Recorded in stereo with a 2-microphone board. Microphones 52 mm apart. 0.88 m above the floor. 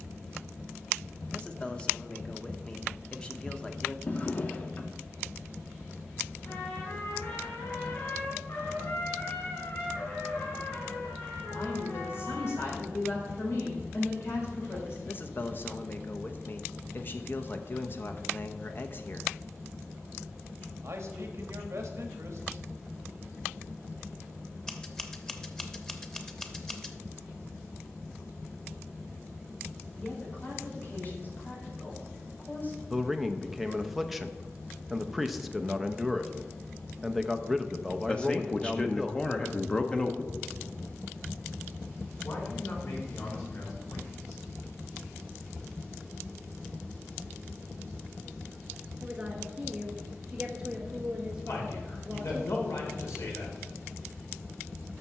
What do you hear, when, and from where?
1.3 s a man speaking: 20° left (ahead or behind), 0.8 m
4.1 s a drawer: 30° left (ahead or behind), 0.8 m
6.4 s a trumpet: 70° left (ahead or behind), 5 m
11.6 s a woman speaking: 55° left (ahead or behind), 3.5 m
15.1 s a man speaking: 40° left (ahead or behind), 0.8 m
20.8 s a man speaking: 60° right (ahead or behind), 1.5 m
24.7 s scissors: 10° left (ahead or behind), 0.8 m
30.0 s a woman speaking: 40° left (ahead or behind), 4 m
32.9 s a man speaking: centre (ahead or behind), 0.7 m
38.1 s a man speaking: 20° left (ahead or behind), 0.9 m
42.2 s a man speaking: 70° left (ahead or behind), 3.5 m
49.0 s a woman speaking: 15° right (ahead or behind), 1.1 m
51.5 s a man speaking: 70° left (ahead or behind), 3 m